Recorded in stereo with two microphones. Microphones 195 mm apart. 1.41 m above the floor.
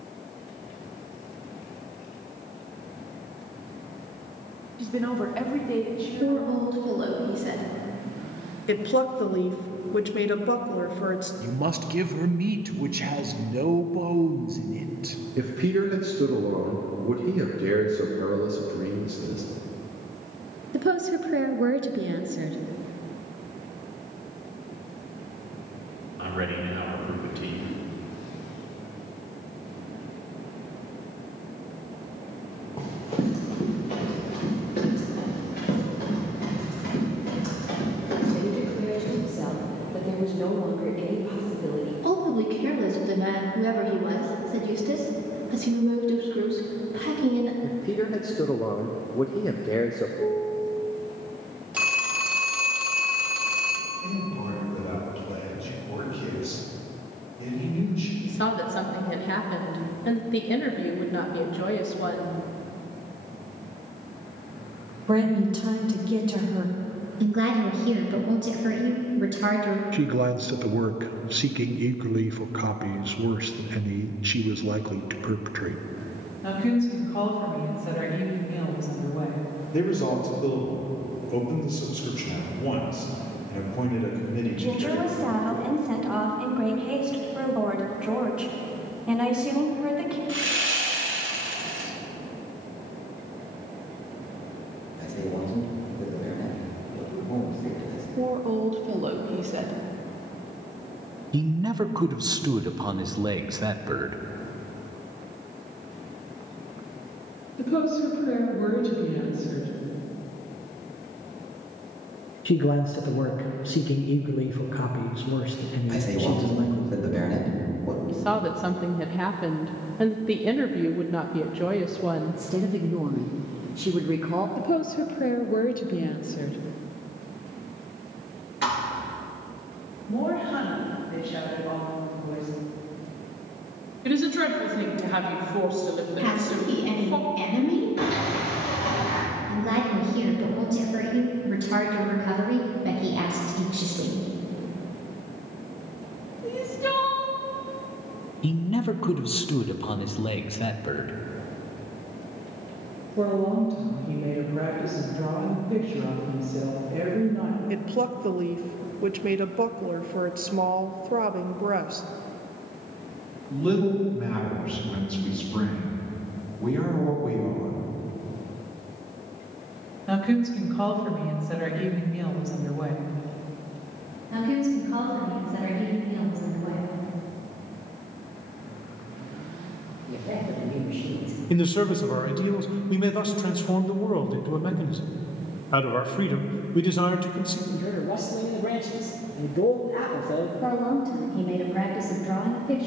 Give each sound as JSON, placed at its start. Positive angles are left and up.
{"t": 4.8, "sound": "a woman speaking", "side_deg": -25, "distance_m": 1.3}
{"t": 6.2, "sound": "a woman speaking", "side_deg": -70, "distance_m": 1.7}
{"t": 8.7, "sound": "a woman speaking", "side_deg": 70, "distance_m": 0.7}
{"t": 11.4, "sound": "a man speaking", "side_deg": -50, "distance_m": 0.7}
{"t": 15.4, "sound": "a man speaking", "side_deg": -60, "distance_m": 0.9}
{"t": 20.7, "sound": "a woman speaking", "side_deg": -70, "distance_m": 0.8}
{"t": 26.2, "sound": "a man speaking", "side_deg": -75, "distance_m": 3.5}
{"t": 32.8, "sound": "running footsteps", "side_deg": 25, "distance_m": 3.5}
{"t": 38.3, "sound": "a woman speaking", "side_deg": 5, "distance_m": 1.8}
{"t": 42.0, "sound": "a woman speaking", "side_deg": -70, "distance_m": 1.5}
{"t": 47.6, "sound": "a man speaking", "side_deg": 20, "distance_m": 0.7}
{"t": 50.2, "sound": "a piano", "side_deg": 20, "distance_m": 0.5}
{"t": 51.7, "sound": "a phone ringing", "side_deg": -5, "distance_m": 1.4}
{"t": 54.0, "sound": "a man speaking", "side_deg": 35, "distance_m": 4.5}
{"t": 58.2, "sound": "a woman speaking", "side_deg": 70, "distance_m": 1.4}
{"t": 65.1, "sound": "a woman speaking", "side_deg": -25, "distance_m": 1.0}
{"t": 67.2, "sound": "a woman speaking", "side_deg": -70, "distance_m": 1.2}
{"t": 69.9, "sound": "a man speaking", "side_deg": -70, "distance_m": 0.7}
{"t": 76.4, "sound": "a woman speaking", "side_deg": 55, "distance_m": 3.5}
{"t": 79.7, "sound": "a man speaking", "side_deg": 50, "distance_m": 4.5}
{"t": 84.6, "sound": "a woman speaking", "side_deg": -5, "distance_m": 2.0}
{"t": 90.3, "sound": "sawing", "side_deg": -80, "distance_m": 1.5}
{"t": 95.0, "sound": "a man speaking", "side_deg": 70, "distance_m": 4.0}
{"t": 98.2, "sound": "a woman speaking", "side_deg": -35, "distance_m": 0.9}
{"t": 101.3, "sound": "a man speaking", "side_deg": -20, "distance_m": 0.5}
{"t": 107.6, "sound": "a woman speaking", "side_deg": 70, "distance_m": 4.5}
{"t": 112.5, "sound": "a man speaking", "side_deg": 80, "distance_m": 0.6}
{"t": 115.9, "sound": "a man speaking", "side_deg": 0, "distance_m": 4.0}
{"t": 118.1, "sound": "a woman speaking", "side_deg": -5, "distance_m": 0.5}
{"t": 122.3, "sound": "a woman speaking", "side_deg": -15, "distance_m": 0.7}
{"t": 124.6, "sound": "a woman speaking", "side_deg": 45, "distance_m": 0.8}
{"t": 128.6, "sound": "a thud", "side_deg": 60, "distance_m": 3.0}
{"t": 130.1, "sound": "a woman speaking", "side_deg": 85, "distance_m": 4.0}
{"t": 134.1, "sound": "a woman speaking", "side_deg": -70, "distance_m": 1.8}
{"t": 136.2, "sound": "a woman speaking", "side_deg": 40, "distance_m": 2.5}
{"t": 138.0, "sound": "a sliding door", "side_deg": 55, "distance_m": 2.5}
{"t": 139.5, "sound": "a woman speaking", "side_deg": -65, "distance_m": 1.3}
{"t": 146.4, "sound": "crying", "side_deg": 10, "distance_m": 1.1}
{"t": 148.4, "sound": "a man speaking", "side_deg": 30, "distance_m": 0.6}
{"t": 153.2, "sound": "a woman speaking", "side_deg": -30, "distance_m": 1.9}
{"t": 157.7, "sound": "a woman speaking", "side_deg": -45, "distance_m": 0.5}
{"t": 163.5, "sound": "a man speaking", "side_deg": 5, "distance_m": 4.0}
{"t": 170.1, "sound": "a woman speaking", "side_deg": 5, "distance_m": 2.0}
{"t": 174.3, "sound": "a woman speaking", "side_deg": -20, "distance_m": 4.5}
{"t": 180.1, "sound": "a man speaking", "side_deg": -50, "distance_m": 3.0}
{"t": 181.5, "sound": "a man speaking", "side_deg": 25, "distance_m": 0.9}
{"t": 187.7, "sound": "a man speaking", "side_deg": 50, "distance_m": 0.8}
{"t": 190.6, "sound": "a woman speaking", "side_deg": 25, "distance_m": 2.0}